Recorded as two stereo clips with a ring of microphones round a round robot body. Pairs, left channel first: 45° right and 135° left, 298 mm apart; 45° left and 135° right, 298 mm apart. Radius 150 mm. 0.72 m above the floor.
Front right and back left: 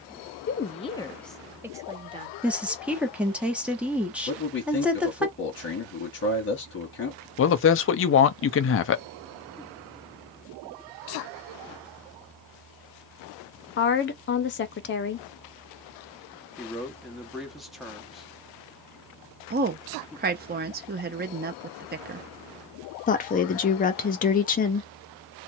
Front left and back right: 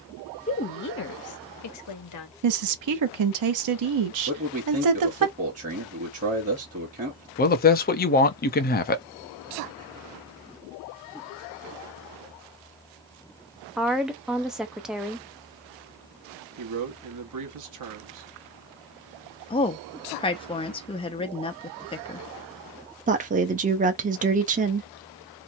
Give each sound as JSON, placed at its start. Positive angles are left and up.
{"t": 0.5, "sound": "a woman speaking", "azimuth_deg": -10, "distance_m": 0.7}
{"t": 2.4, "sound": "a woman speaking", "azimuth_deg": -140, "distance_m": 0.8}
{"t": 4.3, "sound": "a man speaking", "azimuth_deg": -80, "distance_m": 1.4}
{"t": 7.4, "sound": "a woman speaking", "azimuth_deg": -10, "distance_m": 0.6}
{"t": 13.8, "sound": "a woman speaking", "azimuth_deg": -50, "distance_m": 0.7}
{"t": 16.6, "sound": "a man speaking", "azimuth_deg": -135, "distance_m": 1.2}
{"t": 19.5, "sound": "a woman speaking", "azimuth_deg": 105, "distance_m": 0.5}
{"t": 23.1, "sound": "a woman speaking", "azimuth_deg": -90, "distance_m": 0.6}